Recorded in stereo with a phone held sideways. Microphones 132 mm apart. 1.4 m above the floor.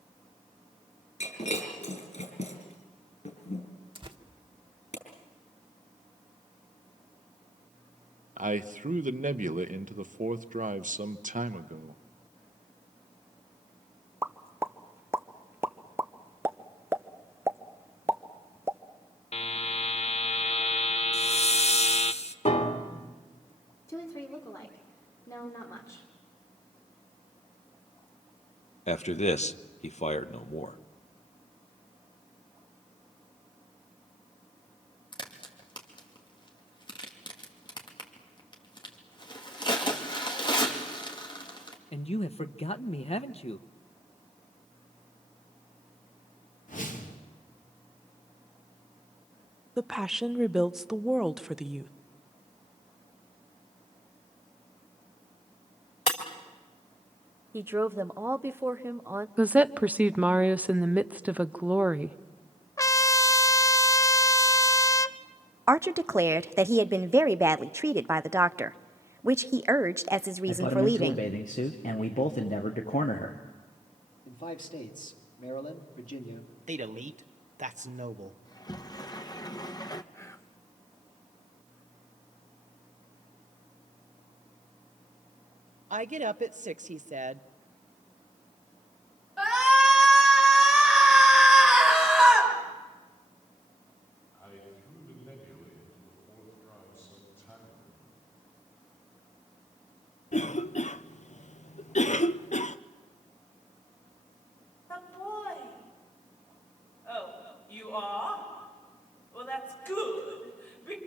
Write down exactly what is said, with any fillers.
I threw the nebula into the fourth drive some time ago. Two and three look alike. No, not much. After this, he fired no more. And you have forgotten me, haven't you? The passion rebuilds the world for the youth. He drove them all before him on... Cosette perceived Marius in the midst of a glory. Archer declared that he had been very badly treated by the doctor, which he urged as his reason for leaving. I put him into a bathing suit, and we both endeavored to corner her. In five states, Maryland, Virginia... They'd elite? That's noble. I get up at six, he said. Ah! I threw the nebula into the fourth drive some time ago. A boy. Oh, you are? Well, that's good.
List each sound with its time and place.
1.2 s breaking glass: 60° left (ahead or behind), 4.5 m
4.0 s tearing paper: 40° right (ahead or behind), 1.2 m
8.4 s a man speaking: 75° right (ahead or behind), 0.9 m
14.2 s a pop: 15° right (ahead or behind), 0.9 m
19.3 s a buzzer: 55° left (ahead or behind), 0.9 m
21.1 s a hiss: 55° left (ahead or behind), 0.7 m
22.4 s a piano: 60° left (ahead or behind), 2.5 m
23.9 s a woman speaking: 25° left (ahead or behind), 3.5 m
28.9 s a man speaking: 60° left (ahead or behind), 1.0 m
35.1 s a crack: 35° left (ahead or behind), 2.5 m
41.9 s a man speaking: 50° left (ahead or behind), 1.0 m
46.7 s a whoosh: 80° left, 2 m
49.8 s a woman speaking: centre (ahead or behind), 0.6 m
56.1 s breaking glass: 60° left (ahead or behind), 3 m
57.5 s a woman speaking: 15° right (ahead or behind), 0.7 m
59.4 s a woman speaking: 10° right (ahead or behind), 0.6 m
62.8 s a trumpet: 25° left (ahead or behind), 0.5 m
65.7 s a woman speaking: 20° right (ahead or behind), 0.6 m
70.5 s a man speaking: 70° left (ahead or behind), 1.3 m
74.2 s a man speaking: 75° left (ahead or behind), 3 m
76.7 s a man speaking: 65° right (ahead or behind), 0.9 m
78.5 s a sliding door: 30° left (ahead or behind), 0.9 m
80.1 s whispering: 25° left (ahead or behind), 1.4 m
85.9 s a woman speaking: 65° right (ahead or behind), 0.6 m
89.4 s a shout: centre (ahead or behind), 6 m
94.3 s a man speaking: 15° left (ahead or behind), 8.5 m
100.3 s a cough: 65° left (ahead or behind), 0.7 m
104.9 s laughter: 15° left (ahead or behind), 6 m